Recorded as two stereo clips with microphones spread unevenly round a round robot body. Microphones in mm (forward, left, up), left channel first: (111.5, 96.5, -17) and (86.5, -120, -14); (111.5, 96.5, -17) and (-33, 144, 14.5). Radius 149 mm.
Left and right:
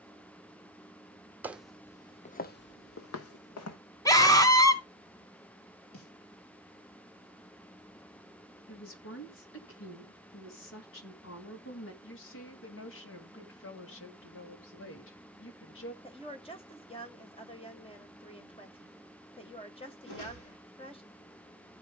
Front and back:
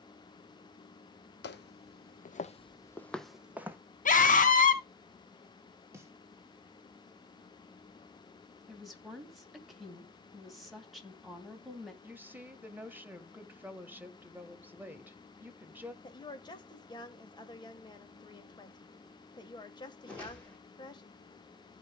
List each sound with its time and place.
1.4 s footsteps: 15° right, 1.1 m; by 3.8 s 90° left, 1.4 m
4.0 s a scream: 10° left, 3 m
5.9 s a snare drum: 85° left, 2.5 m
8.7 s a woman speaking: 70° left, 3 m
12.0 s a woman speaking: 75° left, 2 m
16.0 s a woman speaking: 25° left, 2 m
20.1 s a whoosh: 65° left, 9.5 m